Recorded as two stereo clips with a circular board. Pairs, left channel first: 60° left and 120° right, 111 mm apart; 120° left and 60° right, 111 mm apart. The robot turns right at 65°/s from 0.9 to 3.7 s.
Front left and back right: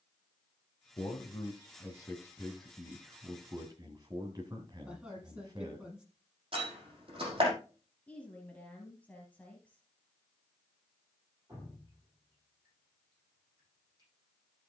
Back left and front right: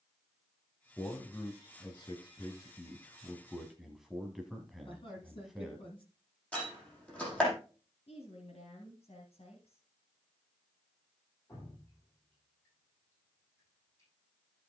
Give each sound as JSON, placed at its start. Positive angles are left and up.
{"t": 1.0, "sound": "a man speaking", "azimuth_deg": 35, "distance_m": 1.7}
{"t": 4.9, "sound": "a man speaking", "azimuth_deg": 160, "distance_m": 7.5}
{"t": 6.5, "sound": "a door slam", "azimuth_deg": -160, "distance_m": 5.5}
{"t": 8.1, "sound": "a woman speaking", "azimuth_deg": 135, "distance_m": 4.0}
{"t": 11.5, "sound": "dripping", "azimuth_deg": -175, "distance_m": 9.5}